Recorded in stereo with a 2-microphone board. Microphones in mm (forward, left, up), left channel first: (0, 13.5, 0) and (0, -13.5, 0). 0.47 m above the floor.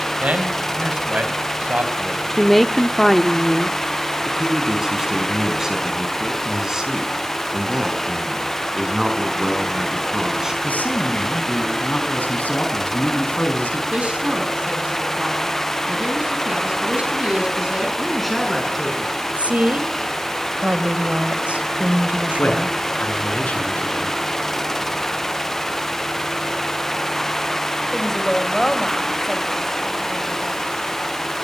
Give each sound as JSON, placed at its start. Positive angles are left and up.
{"t": 0.2, "sound": "a man speaking", "side_deg": -70, "distance_m": 3.5}
{"t": 2.3, "sound": "a woman speaking", "side_deg": 5, "distance_m": 0.7}
{"t": 4.2, "sound": "a man speaking", "side_deg": -20, "distance_m": 5.0}
{"t": 10.6, "sound": "a man speaking", "side_deg": 75, "distance_m": 4.5}
{"t": 13.9, "sound": "a woman speaking", "side_deg": -45, "distance_m": 5.0}
{"t": 18.0, "sound": "a man speaking", "side_deg": 0, "distance_m": 5.5}
{"t": 19.4, "sound": "a woman speaking", "side_deg": -60, "distance_m": 2.0}
{"t": 22.4, "sound": "a man speaking", "side_deg": 65, "distance_m": 6.0}
{"t": 27.9, "sound": "a woman speaking", "side_deg": 5, "distance_m": 3.0}